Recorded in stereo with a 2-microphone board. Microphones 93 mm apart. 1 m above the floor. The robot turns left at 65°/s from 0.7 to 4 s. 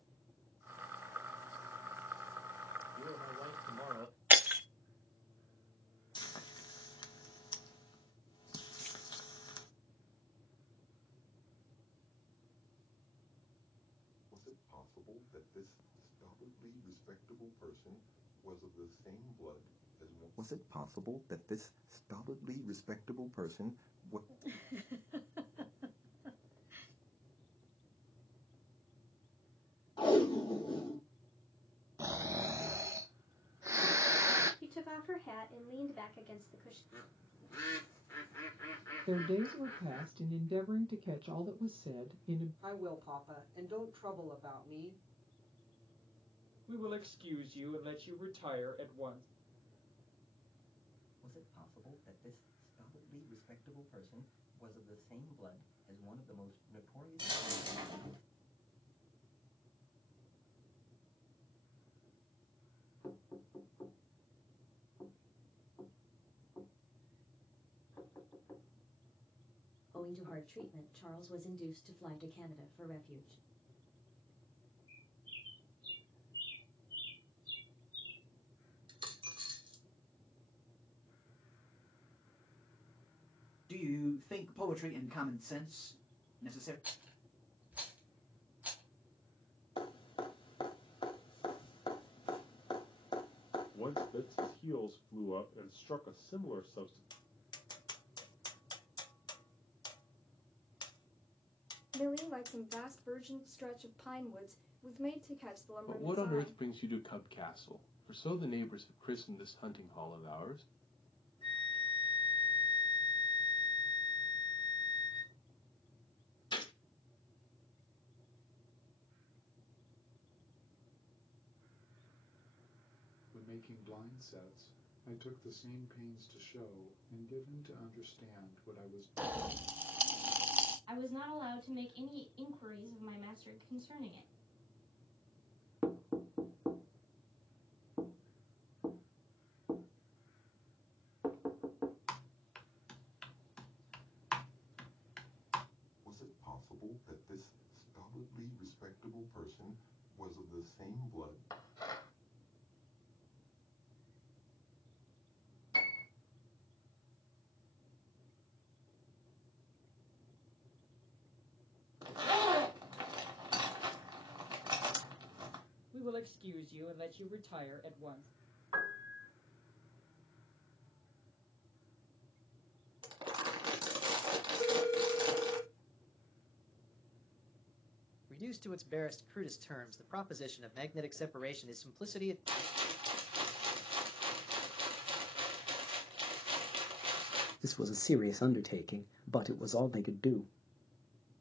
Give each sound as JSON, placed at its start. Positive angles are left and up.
{"t": 3.0, "sound": "a man speaking", "azimuth_deg": -75, "distance_m": 1.2}
{"t": 4.3, "sound": "breaking glass", "side_deg": -20, "distance_m": 0.5}
{"t": 6.2, "sound": "frying", "side_deg": 55, "distance_m": 0.9}
{"t": 8.8, "sound": "a dropped coin", "side_deg": 15, "distance_m": 1.4}
{"t": 14.3, "sound": "a man speaking", "side_deg": 35, "distance_m": 3.0}
{"t": 20.4, "sound": "a man speaking", "side_deg": -35, "distance_m": 0.6}
{"t": 24.3, "sound": "a giggle", "side_deg": -25, "distance_m": 0.7}
{"t": 30.0, "sound": "tape being pulled", "side_deg": 55, "distance_m": 2.5}
{"t": 32.0, "sound": "snoring", "side_deg": -30, "distance_m": 0.7}
{"t": 34.6, "sound": "a woman speaking", "side_deg": 10, "distance_m": 2.0}
{"t": 36.9, "sound": "a bird", "side_deg": 25, "distance_m": 3.0}
{"t": 39.1, "sound": "a woman speaking", "side_deg": -70, "distance_m": 0.7}
{"t": 42.6, "sound": "a woman speaking", "side_deg": -65, "distance_m": 3.0}
{"t": 46.7, "sound": "a woman speaking", "side_deg": -70, "distance_m": 1.5}
{"t": 51.2, "sound": "a man speaking", "side_deg": 15, "distance_m": 2.5}
{"t": 57.2, "sound": "a dropped coin", "side_deg": -55, "distance_m": 2.0}
{"t": 63.0, "sound": "knocking", "side_deg": 25, "distance_m": 3.0}
{"t": 69.9, "sound": "a woman speaking", "side_deg": 5, "distance_m": 1.5}
{"t": 74.9, "sound": "a bird", "side_deg": -45, "distance_m": 2.5}
{"t": 78.9, "sound": "a dropped coin", "side_deg": -60, "distance_m": 0.9}
{"t": 83.7, "sound": "a man speaking", "side_deg": 5, "distance_m": 1.8}
{"t": 86.8, "sound": "a rattle", "side_deg": -15, "distance_m": 1.7}
{"t": 89.8, "sound": "dripping", "side_deg": 70, "distance_m": 1.6}
{"t": 93.7, "sound": "a man speaking", "side_deg": 60, "distance_m": 0.7}
{"t": 97.1, "sound": "tapping", "side_deg": 50, "distance_m": 0.7}
{"t": 101.9, "sound": "a woman speaking", "side_deg": -5, "distance_m": 1.9}
{"t": 105.9, "sound": "a man speaking", "side_deg": 60, "distance_m": 0.9}
{"t": 111.4, "sound": "a flute", "side_deg": 65, "distance_m": 2.5}
{"t": 116.5, "sound": "a gunshot", "side_deg": 60, "distance_m": 1.0}
{"t": 123.3, "sound": "a man speaking", "side_deg": 45, "distance_m": 2.0}
{"t": 129.2, "sound": "a pop", "side_deg": -20, "distance_m": 0.6}
{"t": 130.9, "sound": "a woman speaking", "side_deg": -60, "distance_m": 3.0}
{"t": 135.8, "sound": "knocking", "side_deg": -20, "distance_m": 1.3}
{"t": 142.1, "sound": "typing on a keyboard", "side_deg": 10, "distance_m": 1.2}
{"t": 146.1, "sound": "a man speaking", "side_deg": 40, "distance_m": 3.0}
{"t": 151.5, "sound": "dishes clattering", "side_deg": 45, "distance_m": 1.0}
{"t": 155.7, "sound": "a piano", "side_deg": 55, "distance_m": 2.0}
{"t": 162.0, "sound": "a zipper", "side_deg": -50, "distance_m": 1.5}
{"t": 165.9, "sound": "a woman speaking", "side_deg": -75, "distance_m": 1.1}
{"t": 168.7, "sound": "a piano", "side_deg": -65, "distance_m": 3.0}
{"t": 173.0, "sound": "crumpling", "side_deg": -60, "distance_m": 1.7}
{"t": 174.6, "sound": "a phone ringing", "side_deg": 30, "distance_m": 0.8}
{"t": 178.3, "sound": "a man speaking", "side_deg": 5, "distance_m": 0.6}
{"t": 182.5, "sound": "a rattle", "side_deg": -70, "distance_m": 1.4}
{"t": 187.6, "sound": "a man speaking", "side_deg": 40, "distance_m": 0.5}